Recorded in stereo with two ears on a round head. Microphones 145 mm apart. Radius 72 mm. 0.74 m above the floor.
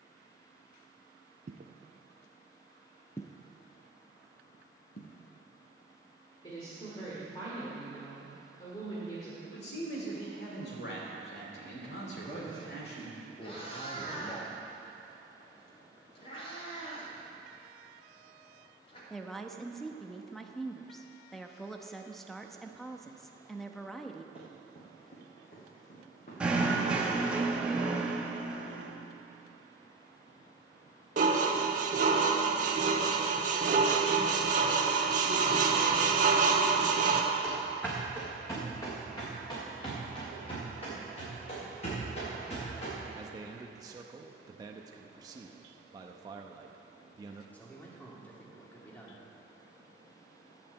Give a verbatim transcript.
It is still very defiant, you know. A woman gives a See visit Heaven's Rappers acting in concert with the Passion for Calvary. They rise and sink beneath my fingers. They are full of sudden starts and pauses, and their variety. As they entered the circle, the bandits could perceive, by the firelight, the under- So he went home to think what could be done.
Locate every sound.
1.5 s footsteps: 45° right (ahead or behind), 1.0 m; by 7.2 s 60° left (ahead or behind), 3 m
6.4 s a woman speaking: 25° left (ahead or behind), 2 m
9.4 s a man speaking: 70° left (ahead or behind), 2.5 m
12.1 s a man speaking: 30° left (ahead or behind), 1.6 m
13.4 s a cat meowing: 35° left (ahead or behind), 2.5 m
19.1 s a woman speaking: centre (ahead or behind), 0.6 m
24.4 s running footsteps: 35° left (ahead or behind), 3 m; by 27.2 s 50° left (ahead or behind), 6 m
26.4 s knocking: 5° right (ahead or behind), 1.2 m
31.2 s dishes clattering: 50° right (ahead or behind), 1.2 m
37.4 s running footsteps: centre (ahead or behind), 2.5 m; by 43.0 s 45° left (ahead or behind), 7 m
43.1 s a man speaking: 25° right (ahead or behind), 0.6 m
47.5 s a man speaking: 10° left (ahead or behind), 1.9 m